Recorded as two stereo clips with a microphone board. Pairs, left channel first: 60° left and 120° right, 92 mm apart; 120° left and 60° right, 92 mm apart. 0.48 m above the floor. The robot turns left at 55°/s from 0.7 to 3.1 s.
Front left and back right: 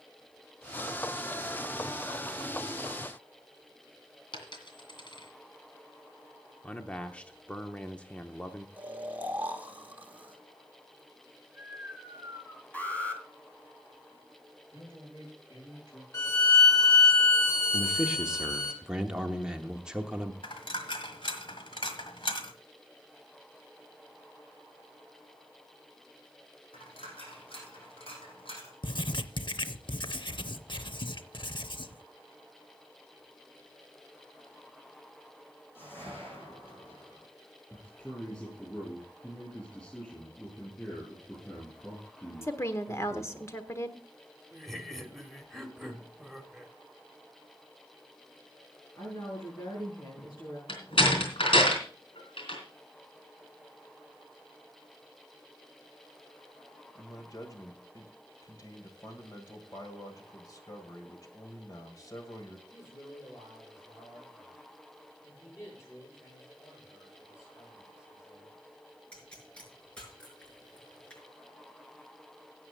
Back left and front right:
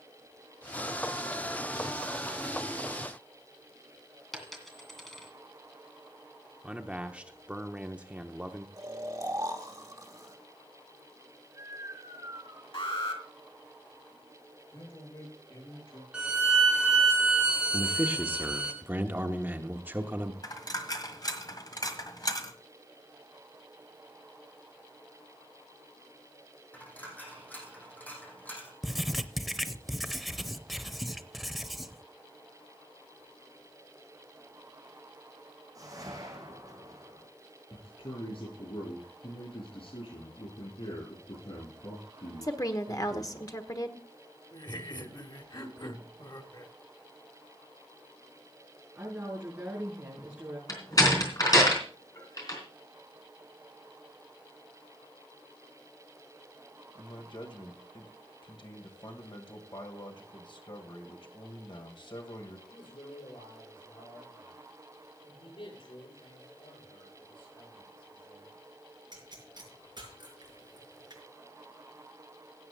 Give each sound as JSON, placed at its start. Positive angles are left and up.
{"t": 4.3, "sound": "a dropped coin", "azimuth_deg": 35, "distance_m": 2.5}
{"t": 6.6, "sound": "a man speaking", "azimuth_deg": 0, "distance_m": 0.8}
{"t": 8.8, "sound": "snoring", "azimuth_deg": -60, "distance_m": 1.3}
{"t": 12.7, "sound": "an alarm", "azimuth_deg": 135, "distance_m": 2.0}
{"t": 14.7, "sound": "a man speaking", "azimuth_deg": 100, "distance_m": 8.0}
{"t": 16.1, "sound": "a violin", "azimuth_deg": 20, "distance_m": 1.9}
{"t": 17.7, "sound": "a man speaking", "azimuth_deg": -60, "distance_m": 1.1}
{"t": 20.4, "sound": "a dropped coin", "azimuth_deg": 75, "distance_m": 1.5}
{"t": 26.7, "sound": "a dropped coin", "azimuth_deg": 50, "distance_m": 4.5}
{"t": 28.8, "sound": "writing", "azimuth_deg": 30, "distance_m": 0.6}
{"t": 35.8, "sound": "a whoosh", "azimuth_deg": -5, "distance_m": 4.5}
{"t": 37.7, "sound": "a man speaking", "azimuth_deg": 135, "distance_m": 8.0}
{"t": 42.4, "sound": "a woman speaking", "azimuth_deg": 105, "distance_m": 1.1}
{"t": 44.5, "sound": "laughter", "azimuth_deg": 150, "distance_m": 1.7}
{"t": 49.0, "sound": "a woman speaking", "azimuth_deg": 20, "distance_m": 6.0}
{"t": 50.7, "sound": "a door slam", "azimuth_deg": 70, "distance_m": 3.5}
{"t": 57.0, "sound": "a man speaking", "azimuth_deg": 105, "distance_m": 2.0}
{"t": 62.7, "sound": "a man speaking", "azimuth_deg": 120, "distance_m": 9.0}
{"t": 69.1, "sound": "a pop", "azimuth_deg": -20, "distance_m": 5.5}